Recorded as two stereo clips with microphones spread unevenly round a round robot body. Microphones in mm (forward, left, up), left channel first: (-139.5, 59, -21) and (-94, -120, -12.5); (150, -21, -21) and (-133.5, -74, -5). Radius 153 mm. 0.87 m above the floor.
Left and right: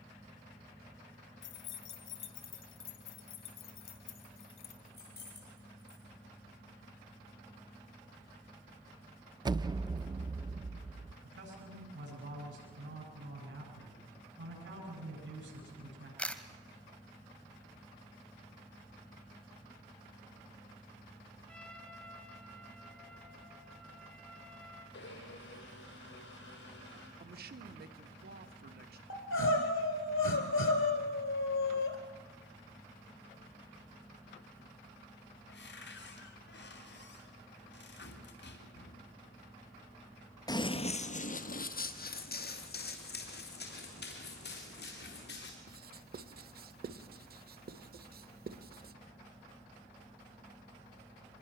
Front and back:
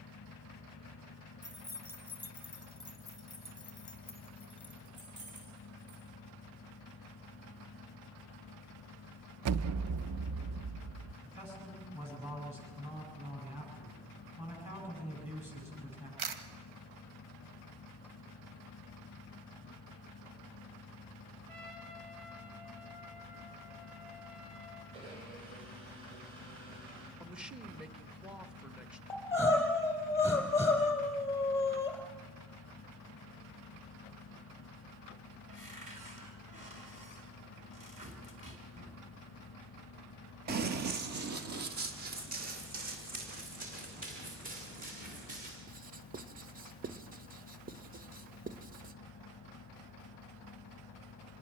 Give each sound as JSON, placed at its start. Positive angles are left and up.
{"t": 1.4, "sound": "keys jangling", "azimuth_deg": 115, "distance_m": 1.2}
{"t": 4.8, "sound": "keys jangling", "azimuth_deg": 135, "distance_m": 9.0}
{"t": 9.4, "sound": "an explosion", "azimuth_deg": -145, "distance_m": 0.5}
{"t": 11.2, "sound": "a man speaking", "azimuth_deg": -85, "distance_m": 9.0}
{"t": 16.2, "sound": "a camera shutter", "azimuth_deg": -170, "distance_m": 1.8}
{"t": 21.5, "sound": "a trumpet", "azimuth_deg": -170, "distance_m": 4.5}
{"t": 24.9, "sound": "a blender", "azimuth_deg": 120, "distance_m": 5.5}
{"t": 27.2, "sound": "a man speaking", "azimuth_deg": -80, "distance_m": 1.3}
{"t": 29.1, "sound": "crying", "azimuth_deg": 90, "distance_m": 2.5}
{"t": 35.5, "sound": "a cupboard door", "azimuth_deg": 120, "distance_m": 3.0}
{"t": 40.5, "sound": "running footsteps", "azimuth_deg": 165, "distance_m": 1.0}
{"t": 45.7, "sound": "writing", "azimuth_deg": -110, "distance_m": 1.2}